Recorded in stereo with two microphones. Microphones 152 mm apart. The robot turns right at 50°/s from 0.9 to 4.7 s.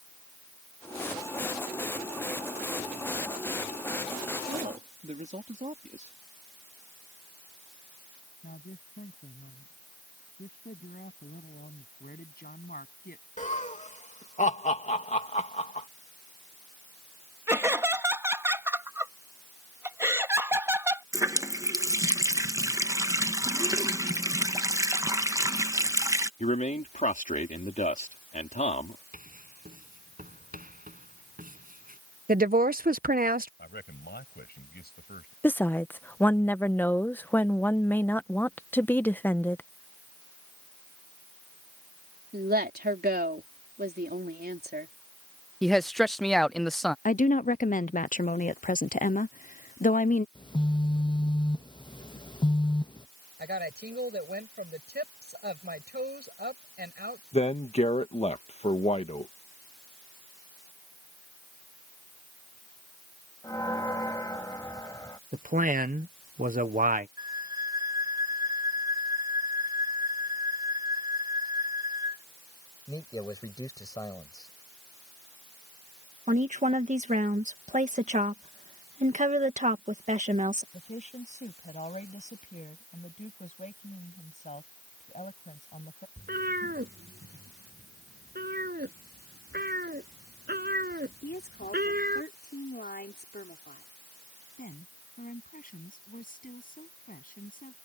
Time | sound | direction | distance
4.5 | a woman speaking | 60° right (ahead or behind) | ?
8.4 | a man speaking | 65° left (ahead or behind) | ?
12.0 | a man speaking | 70° left (ahead or behind) | ?
13.4 | laughter | 45° left (ahead or behind) | ?
17.5 | laughter | 15° right (ahead or behind) | ?
21.1 | a running tap | 20° right (ahead or behind) | ?
26.4 | a man speaking | 50° left (ahead or behind) | ?
29.1 | writing | 60° right (ahead or behind) | ?
32.3 | a woman speaking | 60° right (ahead or behind) | ?
33.6 | a man speaking | 90° left | ?
35.4 | a woman speaking | 10° left (ahead or behind) | ?
42.3 | a woman speaking | 75° right (ahead or behind) | ?
45.6 | a man speaking | centre (ahead or behind) | ?
47.0 | a woman speaking | 55° left (ahead or behind) | ?
50.4 | a phone buzzing | 30° left (ahead or behind) | ?
53.4 | a woman speaking | 80° right | ?
57.3 | a man speaking | 40° left (ahead or behind) | ?
63.4 | a bell | 20° left (ahead or behind) | ?
65.3 | a man speaking | 55° right (ahead or behind) | ?
67.2 | a flute | 25° right (ahead or behind) | ?
72.9 | a man speaking | 20° left (ahead or behind) | ?
76.3 | a woman speaking | 50° right (ahead or behind) | ?
80.7 | a woman speaking | 50° left (ahead or behind) | ?
86.2 | a cat meowing | 70° right (ahead or behind) | ?
91.2 | a woman speaking | 75° left (ahead or behind) | ?
94.6 | a woman speaking | 60° left (ahead or behind) | ?